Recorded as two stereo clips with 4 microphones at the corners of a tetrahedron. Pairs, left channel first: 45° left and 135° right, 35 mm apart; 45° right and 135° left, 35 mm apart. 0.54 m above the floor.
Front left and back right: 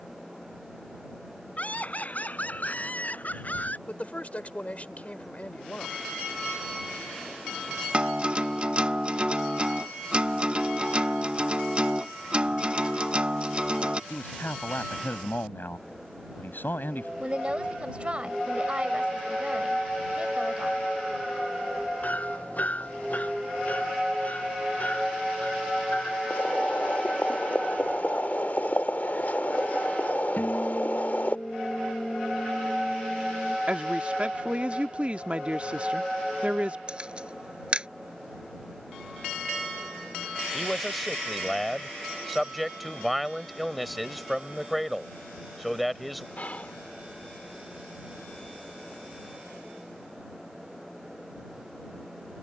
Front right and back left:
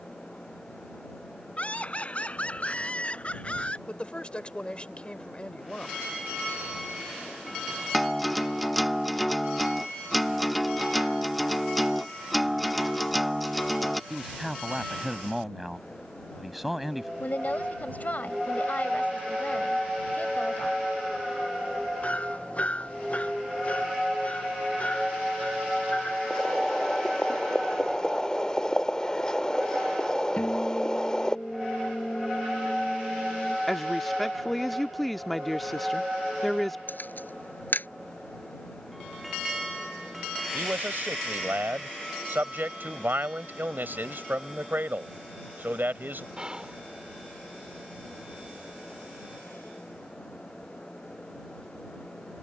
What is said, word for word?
But the first explanation came from Andy Lump. He was half a lap ahead of them all now, but he saw Andy. When the nose becomes dry, when the eye rests and growing, give Bolic off. As respectfully as you please, my dear sister, there is... He was a sickly lad, subject to violent illnesses from the cradle, so that his...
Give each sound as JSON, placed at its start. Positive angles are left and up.
{"t": 1.6, "sound": "laughter", "azimuth_deg": 5}
{"t": 3.9, "sound": "a woman speaking", "azimuth_deg": 5}
{"t": 7.9, "sound": "a guitar", "azimuth_deg": -135}
{"t": 14.1, "sound": "a man speaking", "azimuth_deg": 45}
{"t": 17.2, "sound": "a woman speaking", "azimuth_deg": -80}
{"t": 22.0, "sound": "hammering", "azimuth_deg": 5}
{"t": 26.3, "sound": "boiling", "azimuth_deg": 20}
{"t": 30.4, "sound": "a guitar", "azimuth_deg": 10}
{"t": 33.7, "sound": "a woman speaking", "azimuth_deg": -130}
{"t": 36.9, "sound": "a camera shutter", "azimuth_deg": -75}
{"t": 40.5, "sound": "a man speaking", "azimuth_deg": 135}
{"t": 46.4, "sound": "whispering", "azimuth_deg": 75}